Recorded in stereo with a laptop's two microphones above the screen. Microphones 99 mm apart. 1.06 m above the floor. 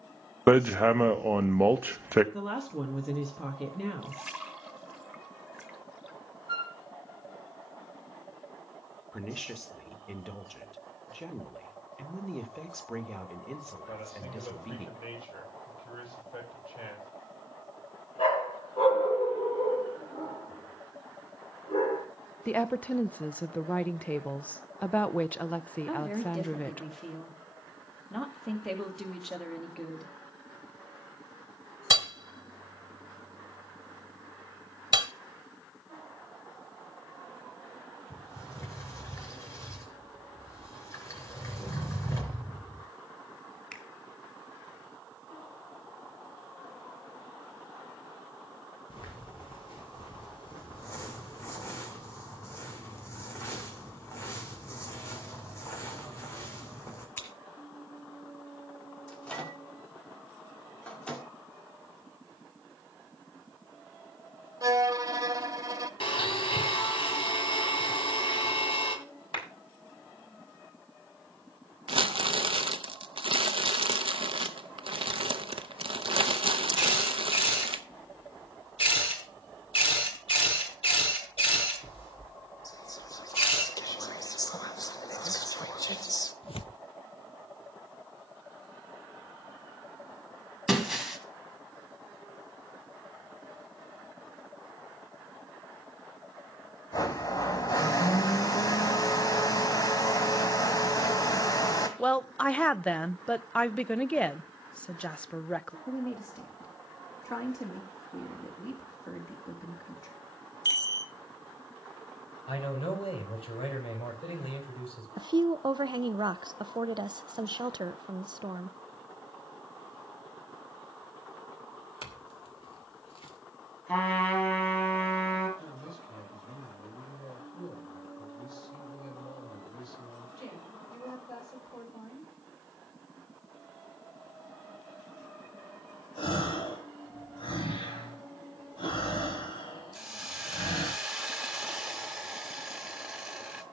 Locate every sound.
0.5 s hammering: 20° right (ahead or behind), 0.8 m
2.3 s a woman speaking: 5° right (ahead or behind), 1.6 m
4.0 s a splash: 10° right (ahead or behind), 1.4 m
6.5 s a flute: 60° right (ahead or behind), 2.5 m
9.1 s a woman speaking: 5° left (ahead or behind), 1.7 m
13.9 s a man speaking: 70° left (ahead or behind), 5.5 m
18.2 s a dog barking: 80° left, 4 m
22.4 s a woman speaking: 15° left (ahead or behind), 0.7 m
25.9 s a woman speaking: 5° left (ahead or behind), 1.9 m
31.9 s hammering: 50° right (ahead or behind), 1.3 m
38.1 s a sliding door: 30° left (ahead or behind), 3.5 m
43.7 s a finger snap: 10° left (ahead or behind), 2 m
48.9 s footsteps: 55° left (ahead or behind), 4 m; by 51.7 s 65° left (ahead or behind), 2.5 m
50.7 s crumpling: 30° left (ahead or behind), 2.5 m
57.2 s scissors: 25° left (ahead or behind), 2 m
59.1 s a microwave: 10° left (ahead or behind), 2.0 m
64.6 s a violin: 40° right (ahead or behind), 0.6 m
66.0 s a blender: 70° left (ahead or behind), 2 m
69.3 s a clap: 65° left (ahead or behind), 6.5 m
71.9 s crumpling: 70° right (ahead or behind), 0.7 m
76.8 s a camera shutter: 75° left (ahead or behind), 5 m
82.7 s whispering: 40° left (ahead or behind), 0.9 m
86.4 s tearing paper: 75° left (ahead or behind), 0.5 m
90.7 s breaking glass: centre (ahead or behind), 1.5 m
96.9 s a blender: 40° left (ahead or behind), 1.2 m
102.0 s a woman speaking: 10° left (ahead or behind), 0.5 m
105.9 s a woman speaking: 35° left (ahead or behind), 2.5 m
110.7 s a chime: 40° left (ahead or behind), 1.0 m
112.5 s a man speaking: 85° left, 4.5 m
115.2 s a woman speaking: 50° right (ahead or behind), 0.5 m
122.0 s a clink: 70° left (ahead or behind), 2.5 m
123.9 s a trumpet: 20° left (ahead or behind), 3.5 m
125.6 s a man speaking: 50° left (ahead or behind), 6.5 m
130.4 s a woman speaking: 40° left (ahead or behind), 6.5 m
136.2 s a gasp: 65° left (ahead or behind), 2.5 m
139.9 s a hiss: 5° right (ahead or behind), 1.5 m